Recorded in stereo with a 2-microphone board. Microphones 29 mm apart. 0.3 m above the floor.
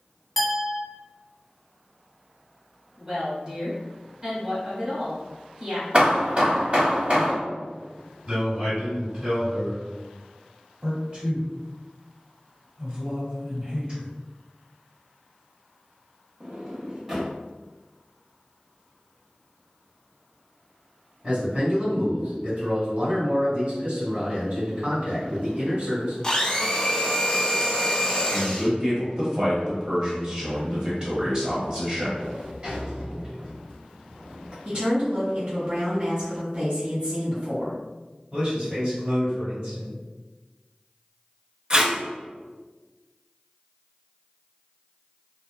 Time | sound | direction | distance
0.4 | a clink | centre (ahead or behind) | 1.1 m
3.0 | a woman speaking | 35° right (ahead or behind) | 1.4 m
5.9 | hammering | 40° right (ahead or behind) | 0.9 m
8.2 | a man speaking | 50° right (ahead or behind) | 1.9 m
10.8 | a man speaking | 40° right (ahead or behind) | 1.6 m
16.4 | a sliding door | 20° right (ahead or behind) | 0.7 m
21.2 | a man speaking | 50° right (ahead or behind) | 1.5 m
26.2 | a blender | 25° left (ahead or behind) | 0.6 m
28.3 | a man speaking | 30° right (ahead or behind) | 1.1 m
32.2 | a sliding door | 30° right (ahead or behind) | 1.1 m
34.6 | a woman speaking | 40° right (ahead or behind) | 1.9 m
38.3 | a man speaking | 40° right (ahead or behind) | 1.9 m
41.7 | tape being pulled | 35° right (ahead or behind) | 0.6 m